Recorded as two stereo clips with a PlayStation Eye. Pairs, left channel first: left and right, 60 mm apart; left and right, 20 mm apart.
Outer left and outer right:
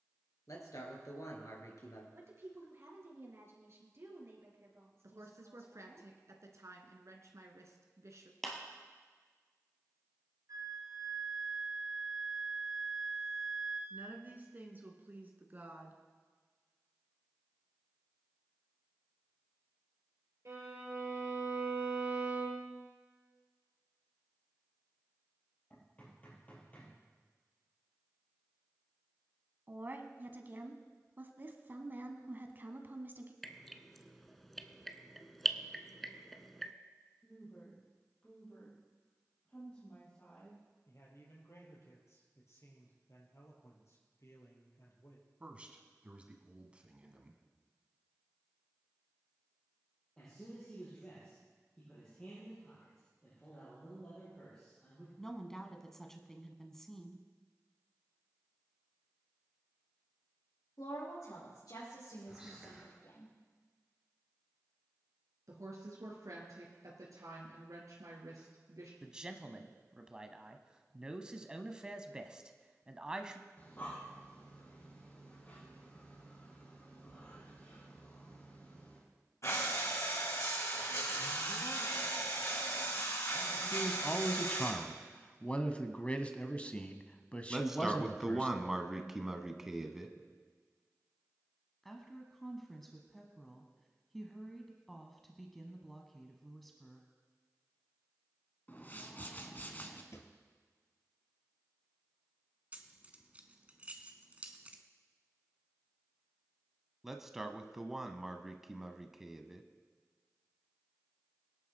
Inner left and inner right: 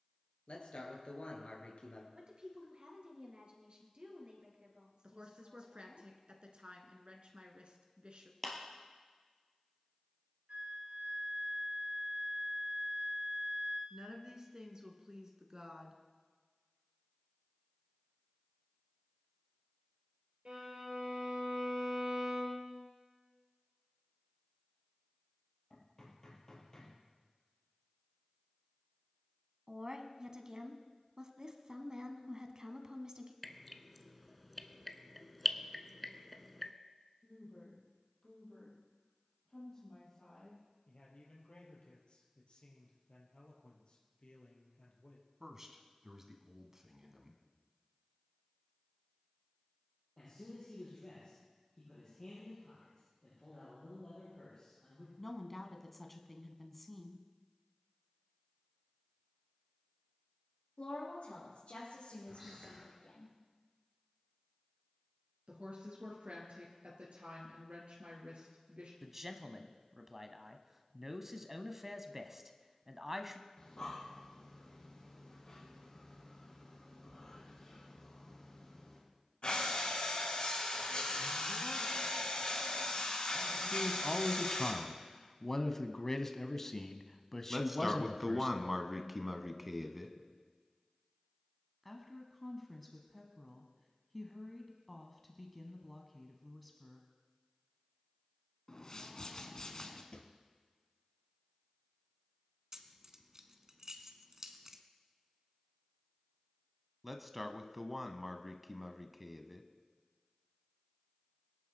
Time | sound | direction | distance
0.5 | a man speaking | 65° left (ahead or behind) | 4 m
2.1 | a woman speaking | 50° right (ahead or behind) | 3.5 m
5.0 | a woman speaking | 55° right (ahead or behind) | 2 m
8.4 | a clap | 5° left (ahead or behind) | 3 m
10.5 | a flute | 60° right (ahead or behind) | 3.5 m
13.9 | a woman speaking | 30° right (ahead or behind) | 2 m
20.4 | a violin | 55° right (ahead or behind) | 4.5 m
25.7 | knocking | 30° left (ahead or behind) | 5 m
29.7 | a woman speaking | 35° right (ahead or behind) | 1.3 m
33.4 | dripping | 5° left (ahead or behind) | 0.8 m
37.2 | a woman speaking | 20° left (ahead or behind) | 7 m
40.9 | a man speaking | 55° left (ahead or behind) | 4.5 m
45.4 | a man speaking | 20° right (ahead or behind) | 1.9 m
50.2 | a man speaking | 15° left (ahead or behind) | 7 m
55.2 | a woman speaking | 10° left (ahead or behind) | 1.6 m
60.8 | a woman speaking | 80° left | 5 m
62.3 | whispering | 10° right (ahead or behind) | 2.5 m
65.5 | a woman speaking | 65° right (ahead or behind) | 3 m
69.0 | a man speaking | 15° right (ahead or behind) | 1.0 m
73.6 | breathing | 30° left (ahead or behind) | 5.5 m
79.4 | breathing | 55° left (ahead or behind) | 5 m
83.7 | a man speaking | 20° left (ahead or behind) | 1.1 m
87.5 | a man speaking | 5° right (ahead or behind) | 1.3 m
91.8 | a woman speaking | 5° left (ahead or behind) | 1.3 m
98.7 | a whoosh | 35° left (ahead or behind) | 1.4 m
100.1 | a drawer | 50° left (ahead or behind) | 1.7 m
102.7 | keys jangling | 20° right (ahead or behind) | 1.1 m
107.0 | a man speaking | 5° right (ahead or behind) | 1.0 m